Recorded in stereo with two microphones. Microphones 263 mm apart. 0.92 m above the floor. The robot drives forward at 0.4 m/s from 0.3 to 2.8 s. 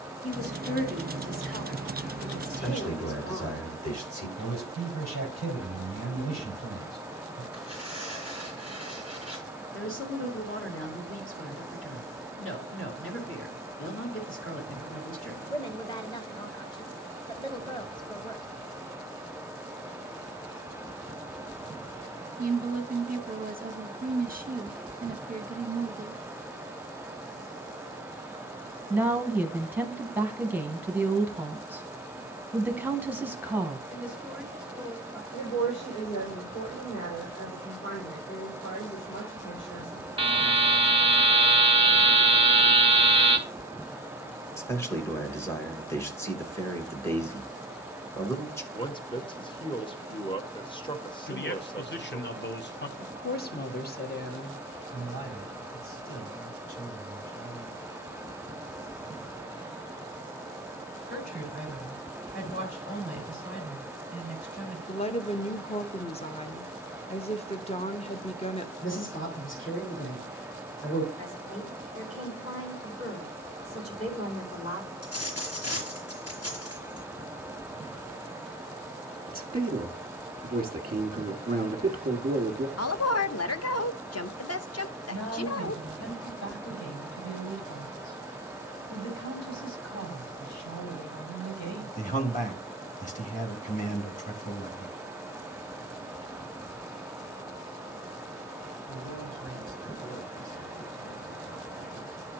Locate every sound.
0.2 s a woman speaking: 60° left (ahead or behind), 2 m; by 3.5 s 40° left (ahead or behind), 3 m
2.5 s a man speaking: 60° left (ahead or behind), 4.5 m
4.4 s a man speaking: 80° left, 3.5 m
7.5 s tearing paper: 65° left (ahead or behind), 4.5 m
9.7 s a woman speaking: 50° left (ahead or behind), 2.0 m
15.5 s a woman speaking: 15° left (ahead or behind), 0.7 m
22.4 s a woman speaking: 35° right (ahead or behind), 0.9 m
28.9 s a woman speaking: 5° right (ahead or behind), 0.7 m
33.9 s a woman speaking: 5° right (ahead or behind), 1.4 m
35.3 s a woman speaking: 55° left (ahead or behind), 4 m
40.2 s a buzzer: 20° right (ahead or behind), 1.1 m
44.6 s a man speaking: 10° left (ahead or behind), 1.1 m
48.7 s a man speaking: 20° left (ahead or behind), 0.8 m
51.3 s a man speaking: 45° left (ahead or behind), 0.6 m
53.0 s a woman speaking: 35° left (ahead or behind), 1.2 m
54.9 s a man speaking: 55° left (ahead or behind), 3 m
61.1 s a woman speaking: 50° left (ahead or behind), 2.5 m
64.9 s a woman speaking: 25° left (ahead or behind), 0.7 m
68.8 s a man speaking: 50° left (ahead or behind), 2 m
71.2 s a woman speaking: 80° left, 3.5 m
75.0 s a dropped coin: 65° left (ahead or behind), 4 m
79.3 s a man speaking: 35° right (ahead or behind), 1.2 m
82.8 s a woman speaking: 65° left (ahead or behind), 0.5 m
85.1 s a woman speaking: 85° left, 3.5 m
92.0 s a man speaking: 30° left (ahead or behind), 1.3 m
98.9 s a man speaking: 60° left (ahead or behind), 5.5 m